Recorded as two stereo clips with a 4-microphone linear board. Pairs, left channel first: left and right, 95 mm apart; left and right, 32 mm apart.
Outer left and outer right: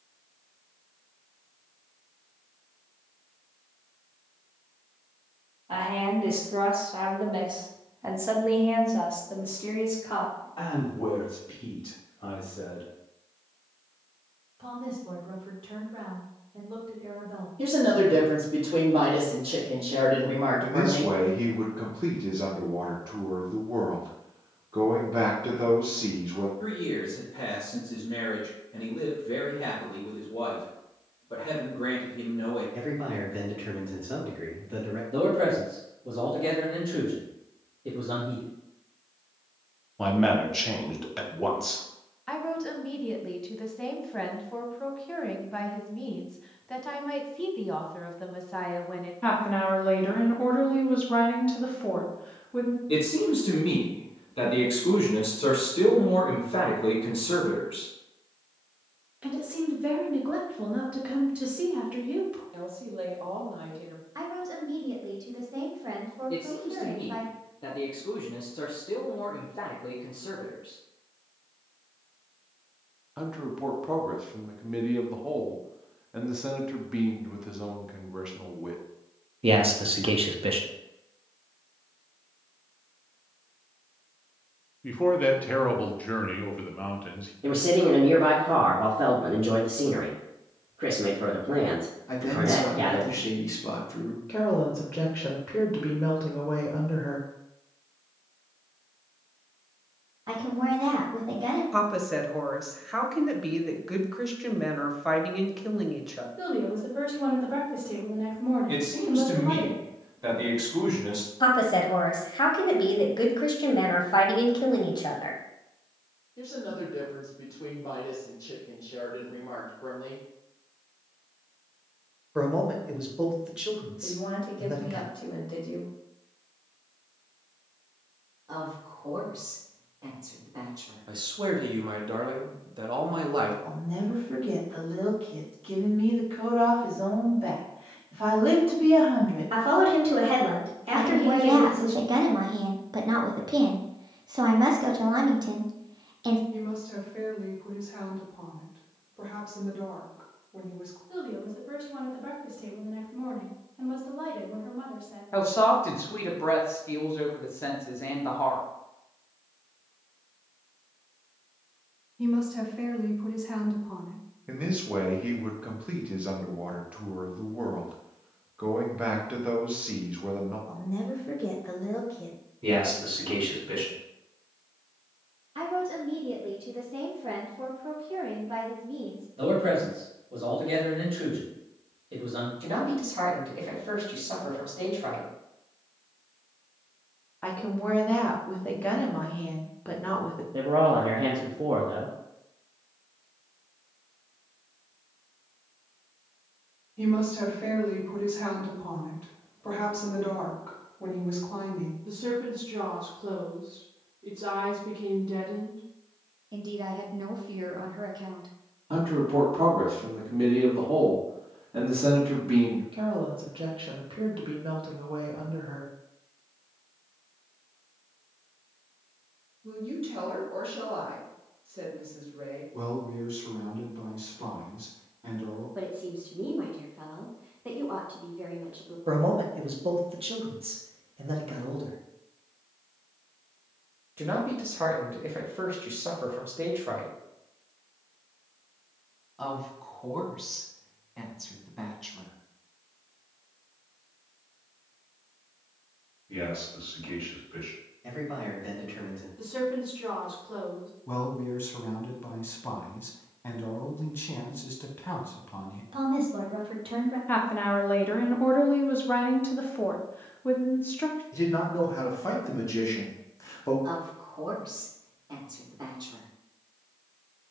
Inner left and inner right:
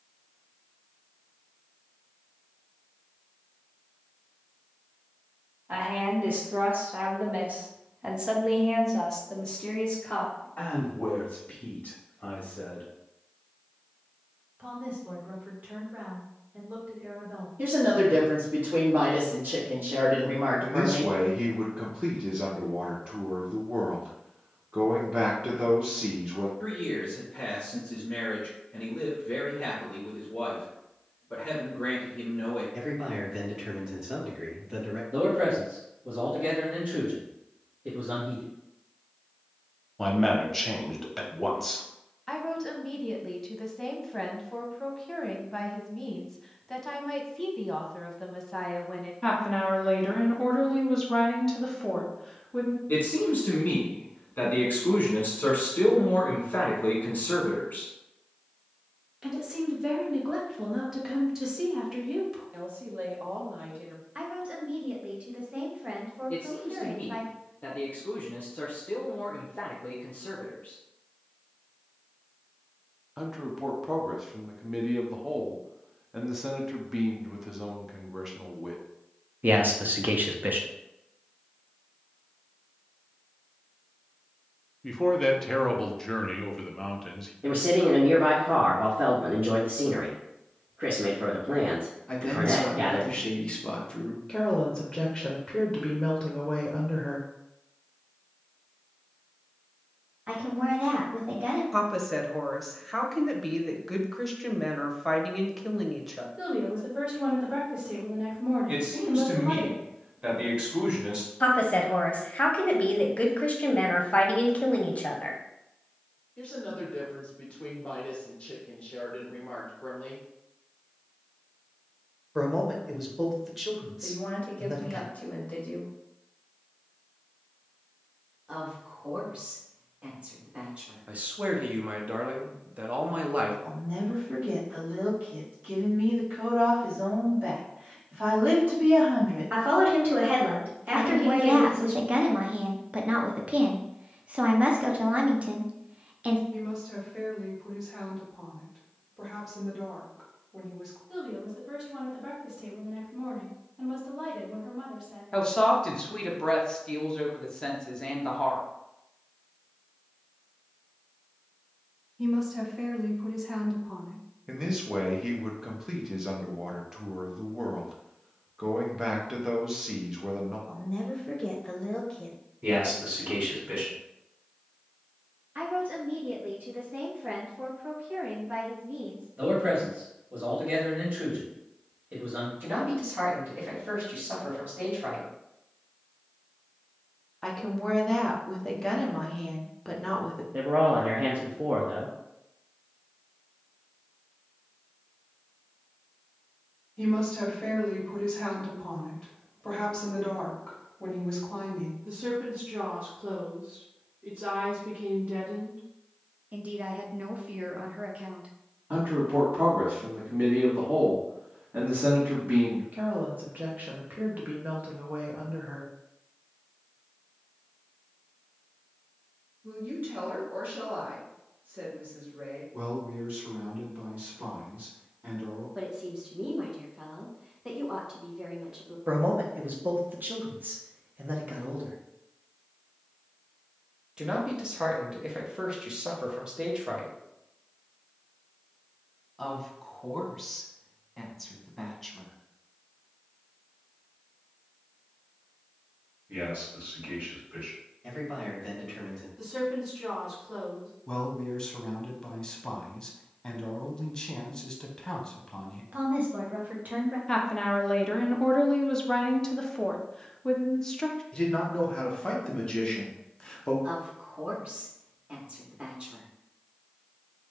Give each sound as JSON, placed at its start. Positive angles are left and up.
{"t": 5.7, "sound": "a woman speaking", "side_deg": -80, "distance_m": 1.5}
{"t": 10.6, "sound": "a man speaking", "side_deg": 55, "distance_m": 1.2}
{"t": 14.6, "sound": "a woman speaking", "side_deg": -60, "distance_m": 1.5}
{"t": 17.6, "sound": "a woman speaking", "side_deg": -75, "distance_m": 1.5}
{"t": 20.6, "sound": "a man speaking", "side_deg": -40, "distance_m": 0.7}
{"t": 26.6, "sound": "a man speaking", "side_deg": 45, "distance_m": 1.0}
{"t": 32.7, "sound": "a man speaking", "side_deg": -20, "distance_m": 1.4}
{"t": 35.1, "sound": "a man speaking", "side_deg": -60, "distance_m": 1.4}
{"t": 40.0, "sound": "a man speaking", "side_deg": 5, "distance_m": 0.7}
{"t": 42.3, "sound": "a woman speaking", "side_deg": 5, "distance_m": 0.7}
{"t": 49.2, "sound": "a woman speaking", "side_deg": 15, "distance_m": 0.9}
{"t": 52.9, "sound": "a man speaking", "side_deg": 65, "distance_m": 1.3}
{"t": 59.2, "sound": "a woman speaking", "side_deg": -15, "distance_m": 1.1}
{"t": 62.5, "sound": "a woman speaking", "side_deg": -75, "distance_m": 0.9}
{"t": 64.2, "sound": "a woman speaking", "side_deg": -40, "distance_m": 0.9}
{"t": 66.3, "sound": "a man speaking", "side_deg": 55, "distance_m": 0.7}
{"t": 73.2, "sound": "a man speaking", "side_deg": -5, "distance_m": 0.6}
{"t": 79.4, "sound": "a man speaking", "side_deg": -80, "distance_m": 0.5}
{"t": 84.8, "sound": "a man speaking", "side_deg": 15, "distance_m": 0.5}
{"t": 87.4, "sound": "a man speaking", "side_deg": -75, "distance_m": 1.3}
{"t": 92.1, "sound": "a man speaking", "side_deg": 35, "distance_m": 0.8}
{"t": 94.3, "sound": "a woman speaking", "side_deg": 10, "distance_m": 0.6}
{"t": 100.3, "sound": "a woman speaking", "side_deg": -50, "distance_m": 1.7}
{"t": 101.7, "sound": "a woman speaking", "side_deg": 0, "distance_m": 0.6}
{"t": 106.4, "sound": "a woman speaking", "side_deg": -25, "distance_m": 1.6}
{"t": 108.7, "sound": "a man speaking", "side_deg": -40, "distance_m": 1.4}
{"t": 111.4, "sound": "a woman speaking", "side_deg": 50, "distance_m": 0.7}
{"t": 116.4, "sound": "a woman speaking", "side_deg": 35, "distance_m": 1.2}
{"t": 122.3, "sound": "a man speaking", "side_deg": -5, "distance_m": 0.8}
{"t": 124.0, "sound": "a woman speaking", "side_deg": 55, "distance_m": 1.1}
{"t": 128.5, "sound": "a woman speaking", "side_deg": -40, "distance_m": 1.2}
{"t": 131.1, "sound": "a man speaking", "side_deg": -50, "distance_m": 0.6}
{"t": 133.6, "sound": "a woman speaking", "side_deg": -75, "distance_m": 1.8}
{"t": 139.5, "sound": "a woman speaking", "side_deg": -80, "distance_m": 1.9}
{"t": 140.9, "sound": "a woman speaking", "side_deg": -45, "distance_m": 0.5}
{"t": 146.5, "sound": "a woman speaking", "side_deg": -10, "distance_m": 1.8}
{"t": 151.1, "sound": "a woman speaking", "side_deg": -20, "distance_m": 1.9}
{"t": 155.3, "sound": "a woman speaking", "side_deg": 25, "distance_m": 0.7}
{"t": 162.2, "sound": "a woman speaking", "side_deg": -5, "distance_m": 0.8}
{"t": 164.5, "sound": "a man speaking", "side_deg": -15, "distance_m": 0.8}
{"t": 170.7, "sound": "a woman speaking", "side_deg": 15, "distance_m": 0.5}
{"t": 172.6, "sound": "a man speaking", "side_deg": -60, "distance_m": 1.4}
{"t": 175.6, "sound": "a woman speaking", "side_deg": -70, "distance_m": 1.3}
{"t": 179.4, "sound": "a man speaking", "side_deg": -70, "distance_m": 1.5}
{"t": 182.6, "sound": "a man speaking", "side_deg": -70, "distance_m": 1.9}
{"t": 187.4, "sound": "a woman speaking", "side_deg": 15, "distance_m": 0.7}
{"t": 190.5, "sound": "a man speaking", "side_deg": -45, "distance_m": 0.5}
{"t": 197.0, "sound": "a woman speaking", "side_deg": 20, "distance_m": 1.5}
{"t": 202.1, "sound": "a woman speaking", "side_deg": -80, "distance_m": 1.2}
{"t": 206.5, "sound": "a woman speaking", "side_deg": -45, "distance_m": 0.5}
{"t": 208.9, "sound": "a man speaking", "side_deg": -75, "distance_m": 1.8}
{"t": 212.9, "sound": "a woman speaking", "side_deg": -65, "distance_m": 0.9}
{"t": 219.6, "sound": "a woman speaking", "side_deg": -70, "distance_m": 1.4}
{"t": 222.7, "sound": "a man speaking", "side_deg": -85, "distance_m": 2.0}
{"t": 225.8, "sound": "a woman speaking", "side_deg": -15, "distance_m": 1.1}
{"t": 229.1, "sound": "a man speaking", "side_deg": -80, "distance_m": 0.8}
{"t": 234.2, "sound": "a man speaking", "side_deg": -25, "distance_m": 0.9}
{"t": 239.4, "sound": "a woman speaking", "side_deg": 0, "distance_m": 0.8}
{"t": 246.3, "sound": "a man speaking", "side_deg": -75, "distance_m": 2.0}
{"t": 248.0, "sound": "a man speaking", "side_deg": 10, "distance_m": 1.6}
{"t": 249.4, "sound": "a woman speaking", "side_deg": -10, "distance_m": 1.7}
{"t": 251.1, "sound": "a man speaking", "side_deg": 20, "distance_m": 0.7}
{"t": 255.9, "sound": "a woman speaking", "side_deg": -60, "distance_m": 0.9}
{"t": 257.3, "sound": "a woman speaking", "side_deg": 20, "distance_m": 0.5}
{"t": 261.3, "sound": "a man speaking", "side_deg": 30, "distance_m": 0.8}
{"t": 263.8, "sound": "a woman speaking", "side_deg": -45, "distance_m": 1.1}